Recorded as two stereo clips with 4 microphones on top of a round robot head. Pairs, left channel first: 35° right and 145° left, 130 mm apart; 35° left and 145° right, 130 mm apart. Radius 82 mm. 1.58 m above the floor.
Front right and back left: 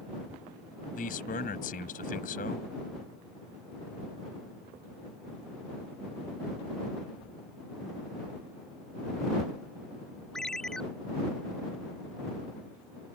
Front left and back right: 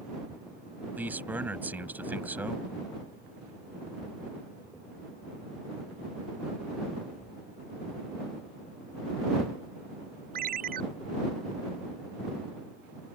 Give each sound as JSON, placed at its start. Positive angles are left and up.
{"t": 0.9, "sound": "a man speaking", "azimuth_deg": -65}
{"t": 10.3, "sound": "a ringtone", "azimuth_deg": -125}